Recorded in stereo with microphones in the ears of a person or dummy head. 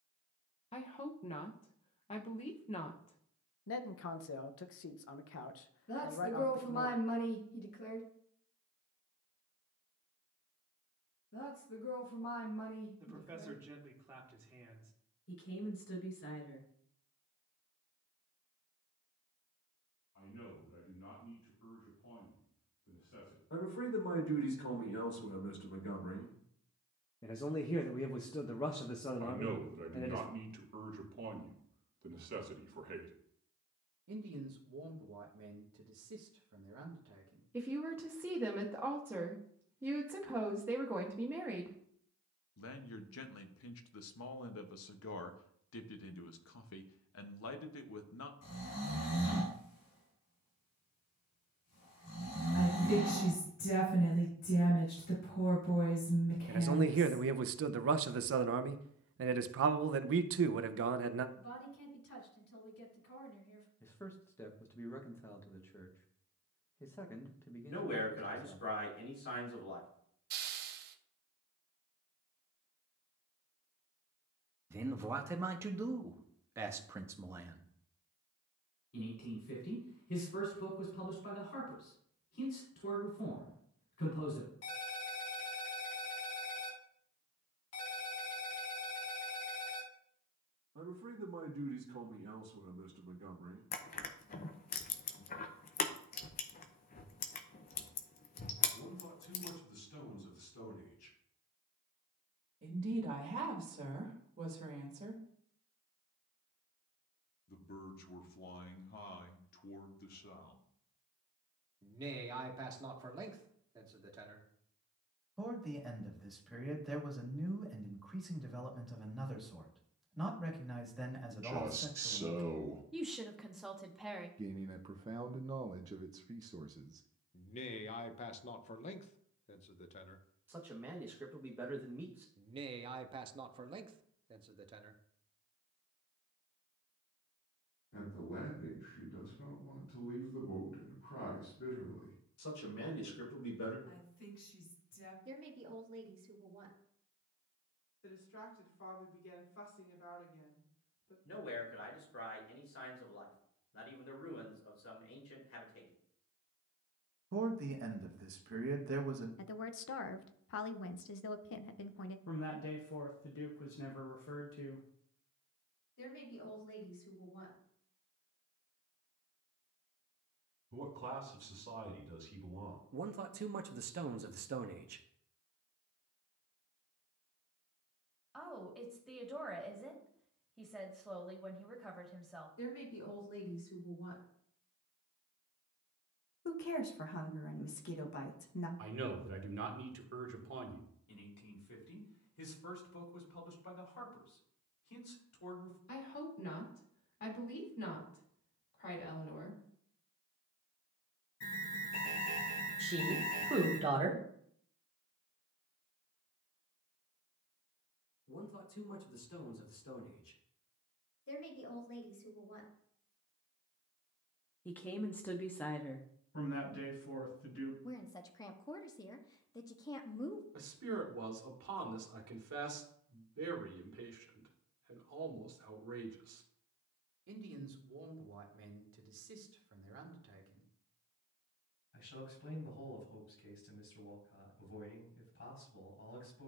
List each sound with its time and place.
0.7 s a woman speaking: 30° left (ahead or behind), 0.7 m
3.7 s a man speaking: 70° left (ahead or behind), 0.7 m
5.9 s a woman speaking: 45° left (ahead or behind), 1.1 m
11.3 s a woman speaking: 55° left (ahead or behind), 1.2 m
13.0 s a man speaking: 10° right (ahead or behind), 1.2 m
15.3 s a woman speaking: 65° left (ahead or behind), 4 m
20.1 s a man speaking: 80° left, 3 m
23.5 s a man speaking: 75° left (ahead or behind), 4 m
27.2 s a man speaking: 20° left (ahead or behind), 0.6 m
29.2 s a man speaking: 50° right (ahead or behind), 1.7 m
34.1 s a man speaking: 85° right, 1.1 m
37.5 s a woman speaking: 10° right (ahead or behind), 1.0 m
42.6 s a man speaking: 70° left (ahead or behind), 0.8 m
48.4 s snoring: 65° left (ahead or behind), 3.5 m
52.5 s a woman speaking: 65° left (ahead or behind), 3.5 m
56.5 s a man speaking: 70° right (ahead or behind), 0.6 m
61.4 s a woman speaking: 80° left, 2.5 m
63.8 s a man speaking: 10° left (ahead or behind), 0.9 m
67.7 s a man speaking: 65° left (ahead or behind), 3 m
70.3 s a hiss: 50° right (ahead or behind), 0.8 m
74.7 s a man speaking: 15° right (ahead or behind), 0.8 m
78.9 s a man speaking: 55° left (ahead or behind), 3.5 m
84.6 s a ringtone: 75° left (ahead or behind), 2.5 m
90.8 s a man speaking: 70° right (ahead or behind), 1.4 m
93.7 s crushing: 40° left (ahead or behind), 0.6 m
98.7 s a man speaking: 80° left, 4.5 m
102.6 s a woman speaking: 35° right (ahead or behind), 1.7 m
107.5 s a man speaking: 45° left (ahead or behind), 1.0 m
111.8 s a man speaking: 20° right (ahead or behind), 1.7 m
115.4 s a man speaking: centre (ahead or behind), 1.8 m
121.4 s a man speaking: 15° right (ahead or behind), 1.1 m
122.9 s a woman speaking: centre (ahead or behind), 0.8 m
124.4 s a man speaking: 20° right (ahead or behind), 0.6 m
127.3 s a man speaking: 35° left (ahead or behind), 0.7 m
130.5 s a man speaking: 10° right (ahead or behind), 1.1 m
132.4 s a man speaking: 25° right (ahead or behind), 0.5 m
137.9 s a man speaking: 75° left (ahead or behind), 3.5 m
142.4 s a man speaking: 75° left (ahead or behind), 4 m
143.9 s a woman speaking: 55° left (ahead or behind), 3 m
145.2 s a woman speaking: 30° right (ahead or behind), 2.5 m
148.0 s a woman speaking: 65° left (ahead or behind), 3 m
151.2 s a man speaking: 65° left (ahead or behind), 2.5 m
157.3 s a man speaking: 55° right (ahead or behind), 1.2 m
159.4 s a woman speaking: 65° left (ahead or behind), 0.6 m
162.3 s a man speaking: 60° left (ahead or behind), 0.9 m
166.0 s a woman speaking: 75° left (ahead or behind), 4 m
170.7 s a man speaking: 45° right (ahead or behind), 2 m
172.9 s a man speaking: 45° right (ahead or behind), 0.7 m
178.3 s a woman speaking: centre (ahead or behind), 1.5 m
182.6 s a woman speaking: 85° left, 3.5 m
186.4 s a woman speaking: 55° left (ahead or behind), 1.1 m
188.8 s a man speaking: 65° right (ahead or behind), 1.6 m
191.1 s a man speaking: 75° left (ahead or behind), 2.5 m
195.9 s a woman speaking: 50° left (ahead or behind), 2.5 m
201.4 s an alarm: 75° left (ahead or behind), 3 m
202.8 s a woman speaking: 25° right (ahead or behind), 1.4 m
208.3 s a man speaking: 65° left (ahead or behind), 2.5 m
211.3 s a woman speaking: 85° left, 3 m
214.7 s a woman speaking: 10° left (ahead or behind), 0.7 m
216.3 s a man speaking: 65° left (ahead or behind), 4 m
217.8 s a woman speaking: 15° left (ahead or behind), 0.8 m
220.5 s a man speaking: 75° right (ahead or behind), 1.9 m
227.3 s a man speaking: 65° right (ahead or behind), 1.8 m
231.9 s a man speaking: 70° left (ahead or behind), 4 m